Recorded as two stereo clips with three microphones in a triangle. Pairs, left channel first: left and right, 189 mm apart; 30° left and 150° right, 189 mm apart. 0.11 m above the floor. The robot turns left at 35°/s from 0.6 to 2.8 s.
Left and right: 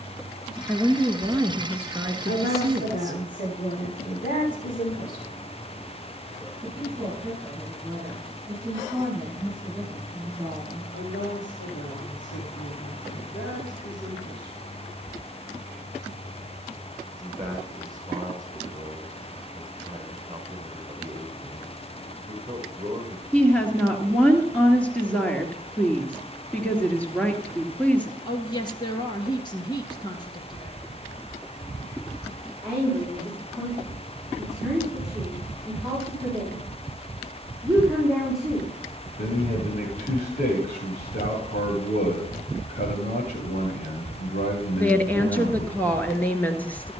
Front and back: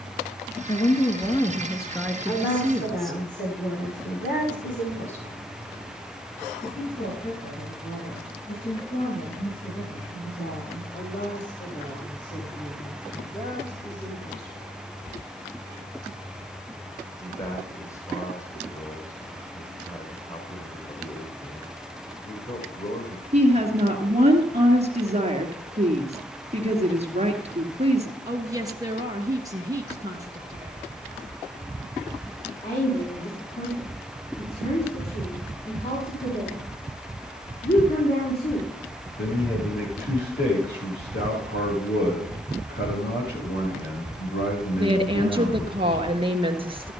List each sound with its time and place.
0.7 s a woman speaking: 20° left, 1.2 m; by 3.2 s 55° right, 1.2 m
2.3 s a woman speaking: 65° left, 8 m; by 5.4 s 45° left, 8 m
6.6 s a woman speaking: 15° right, 9.5 m
10.9 s a woman speaking: 80° left, 8 m
17.1 s a man speaking: 20° right, 4 m
23.3 s a woman speaking: 170° left, 2 m
28.2 s a woman speaking: 145° left, 2.0 m
32.6 s a woman speaking: straight ahead, 6 m
39.2 s a man speaking: 45° left, 9 m
44.8 s a woman speaking: 170° left, 1.6 m